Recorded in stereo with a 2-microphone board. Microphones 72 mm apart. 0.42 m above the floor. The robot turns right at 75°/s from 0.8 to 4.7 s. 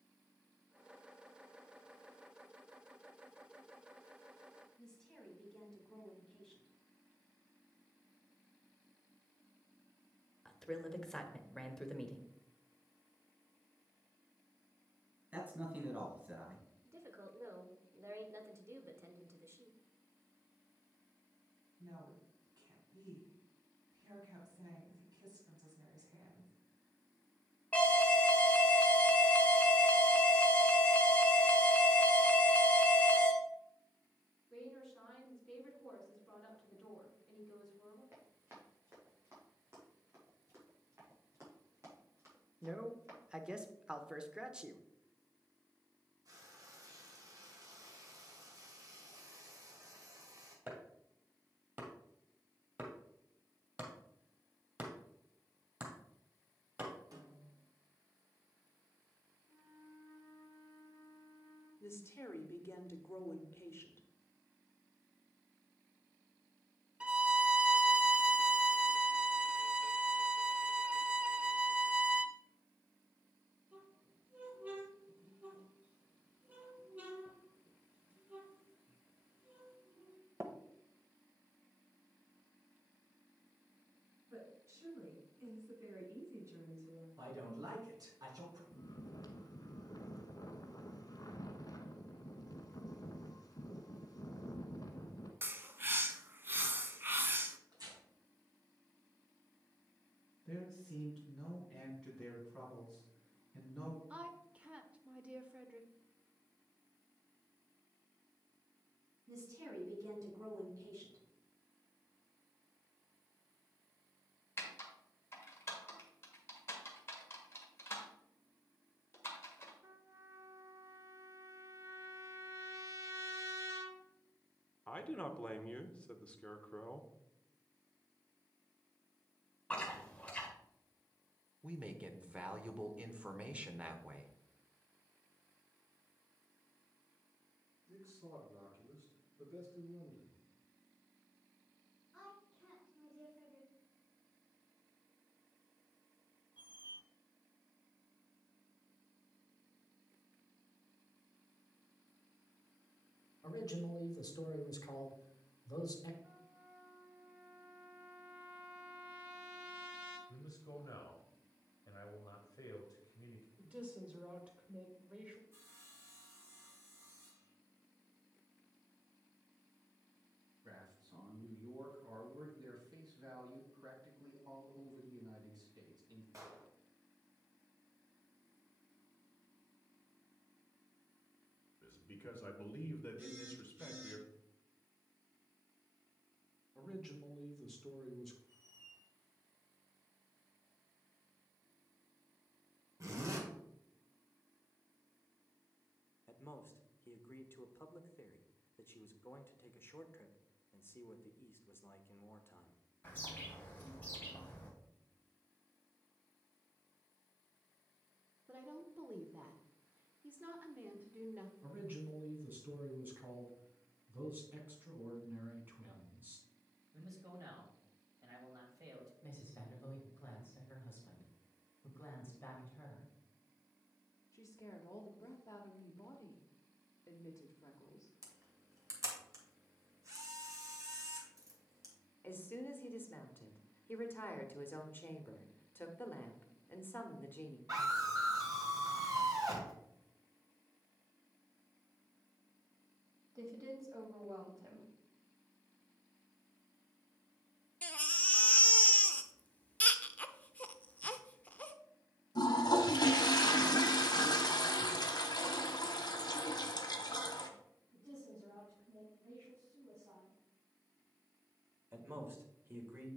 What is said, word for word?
Miss Terry began to grow impatient. A thrill of excitement ran through the meeting. That's nothing at all, said I. Difficult, no. There ain't nothing to do but tending to the sheep. No, it can't be. Pierre kept saying if he kissed Princess Mary's hand. Rain or shine, his favorite horse is brought up to the door, and he goes for a walk. No, I guess I'll first scratch you. Miss Terry began to grow impatient. But surely it's a very easy journey to learn. I don't like it. I don't... There seemed no end to their troubles, and no... I can't, my dear Frederick. Miss Terry began to grow impatient. I do not blame you, said the Scarecrow. We may get valuable information that way. Dick saw an oculist, the best in London. I can't, my dear Frederick. Originally, the story was called Those Ex- We must go now, and I will not fail to communicate. Distance are out to commit racial. Drafts on New York are worth their face value practically all over the United States. In fact, because I believe that in this respect we are... Originally, the story was... At most, he agreed to a public theory that she was going to take a short trip and see what the East was like in wartime. But I don't believe that. He's not a man to do nothing. Originally, the story was called Those Extraordinary Twins. We must go now, and I will not fail to... Missus Vanderbilt glanced at her husband, who glanced back at her. She scared all the breath out of me body, admitted Freckles. As soon as he dismounted, he retired to his own chamber, took the lamp, and summoned the genie. Diffidence overwhelmed him. The Dissons are out to commit racial suicide. At most, he agreed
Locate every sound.
4.8 s a woman speaking: 5° left (ahead or behind), 3 m
10.4 s a man speaking: 5° left (ahead or behind), 1.1 m
15.3 s a man speaking: 25° right (ahead or behind), 2.5 m
16.9 s a woman speaking: 40° right (ahead or behind), 0.9 m
21.8 s a woman speaking: 70° right (ahead or behind), 3 m
27.7 s an alarm: 20° left (ahead or behind), 1.1 m
34.5 s a woman speaking: centre (ahead or behind), 3.5 m
38.1 s running footsteps: 35° right (ahead or behind), 4 m; by 43.6 s 40° right (ahead or behind), 7 m
42.6 s a man speaking: 10° right (ahead or behind), 0.7 m
46.2 s frying: 55° right (ahead or behind), 1.8 m
50.7 s chopping: 25° right (ahead or behind), 2 m
57.1 s a snare drum: 60° right (ahead or behind), 3 m
59.5 s a flute: 75° right (ahead or behind), 3 m
61.8 s a woman speaking: 35° left (ahead or behind), 1.1 m
67.0 s a violin: 15° right (ahead or behind), 0.5 m
73.7 s a squeak: 25° right (ahead or behind), 2.5 m
80.4 s tapping: 40° right (ahead or behind), 0.9 m
84.3 s a woman speaking: 45° right (ahead or behind), 4 m
87.2 s a man speaking: 60° right (ahead or behind), 5 m
88.7 s snoring: 55° left (ahead or behind), 0.9 m
95.4 s a bird: 30° right (ahead or behind), 0.7 m
97.7 s tearing paper: 70° right (ahead or behind), 4 m
100.5 s a man speaking: centre (ahead or behind), 3 m
104.1 s a woman speaking: 20° right (ahead or behind), 0.9 m
109.3 s a woman speaking: 50° right (ahead or behind), 4 m
114.6 s typing on a keyboard: 35° left (ahead or behind), 1.8 m
119.8 s a trumpet: 45° right (ahead or behind), 1.0 m
124.9 s a man speaking: 15° left (ahead or behind), 0.8 m
129.7 s chewing: 15° left (ahead or behind), 1.5 m
131.6 s a man speaking: 20° right (ahead or behind), 1.0 m
137.9 s a man speaking: 45° right (ahead or behind), 5 m
142.1 s a woman speaking: 5° right (ahead or behind), 4 m
146.6 s a squeak: 80° left, 0.6 m
153.4 s a man speaking: 60° left (ahead or behind), 1.4 m
156.2 s a trumpet: 25° right (ahead or behind), 2 m
160.3 s a man speaking: 60° left (ahead or behind), 1.7 m
163.6 s a woman speaking: 20° right (ahead or behind), 1.9 m
165.5 s sawing: 40° right (ahead or behind), 3.5 m
170.6 s a man speaking: 70° right (ahead or behind), 3.5 m
176.3 s an explosion: 45° right (ahead or behind), 2.5 m
181.8 s a man speaking: 25° left (ahead or behind), 1.2 m
183.2 s a phone buzzing: 30° right (ahead or behind), 2 m
186.8 s a man speaking: 5° left (ahead or behind), 1.1 m
188.5 s a squeak: 45° right (ahead or behind), 3.5 m
193.0 s a zipper: 45° right (ahead or behind), 1.9 m
196.3 s a man speaking: 30° left (ahead or behind), 0.8 m
203.0 s a bird: 25° left (ahead or behind), 3 m
208.5 s a woman speaking: 25° right (ahead or behind), 0.8 m
211.6 s a man speaking: 30° right (ahead or behind), 3 m
216.9 s a man speaking: 55° right (ahead or behind), 3 m
219.2 s a woman speaking: 30° left (ahead or behind), 2.5 m
224.3 s a woman speaking: 45° left (ahead or behind), 1.0 m
228.2 s a camera shutter: 50° right (ahead or behind), 2 m
232.2 s a woman speaking: 30° left (ahead or behind), 1.0 m
237.7 s a scream: 60° right (ahead or behind), 3.5 m
243.3 s a woman speaking: 50° right (ahead or behind), 2.5 m
247.8 s a baby crying: 20° left (ahead or behind), 0.5 m
252.3 s a toilet flushing: 80° left, 1.1 m
257.9 s a woman speaking: 55° right (ahead or behind), 3.5 m
261.9 s a man speaking: 35° right (ahead or behind), 1.6 m